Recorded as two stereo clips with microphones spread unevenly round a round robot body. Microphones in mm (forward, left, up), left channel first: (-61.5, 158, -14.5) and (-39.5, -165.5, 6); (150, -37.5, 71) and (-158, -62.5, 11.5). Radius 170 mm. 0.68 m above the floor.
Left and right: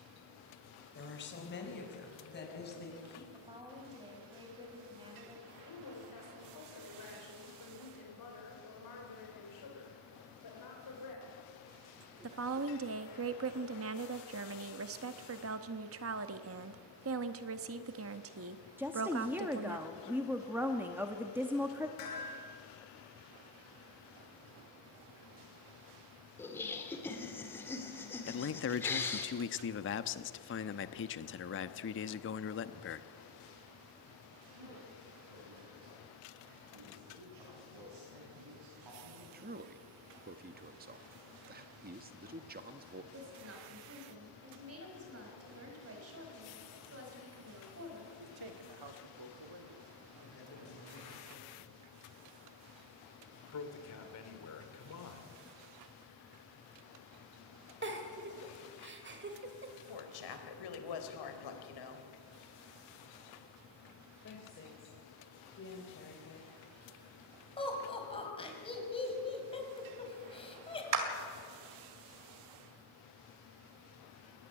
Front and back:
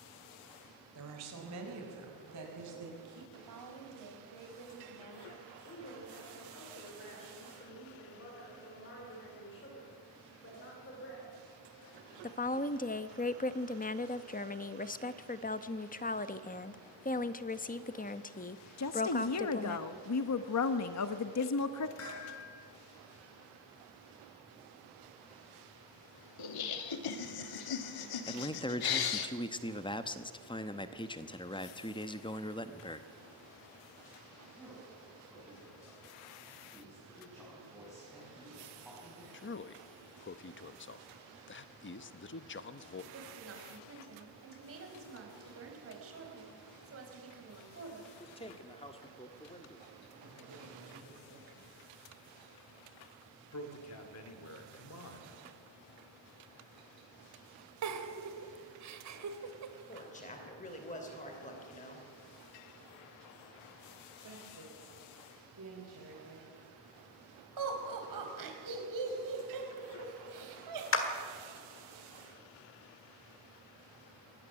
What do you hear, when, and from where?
0.9 s a woman speaking: 145° left, 3.5 m; by 3.2 s 155° left, 6.5 m
3.3 s a woman speaking: 160° right, 5 m
5.6 s a woman speaking: 65° left, 3.5 m
12.2 s a woman speaking: 60° right, 0.9 m
18.8 s a woman speaking: straight ahead, 0.9 m
22.0 s dishes clattering: 55° left, 8 m
26.4 s laughter: 10° left, 1.9 m
28.3 s a man speaking: 85° left, 0.8 m
34.5 s a man speaking: 90° right, 6 m
39.3 s a man speaking: 40° right, 0.8 m
43.1 s a woman speaking: 130° right, 5 m
48.2 s a man speaking: 70° right, 1.9 m
50.2 s a man speaking: 145° left, 7 m
53.5 s a man speaking: 55° left, 2.5 m
57.8 s a giggle: 145° right, 2 m
59.9 s a woman speaking: 75° left, 3 m
64.2 s a woman speaking: 145° left, 3 m
67.6 s laughter: 165° left, 5 m
70.9 s a clap: 45° right, 2.5 m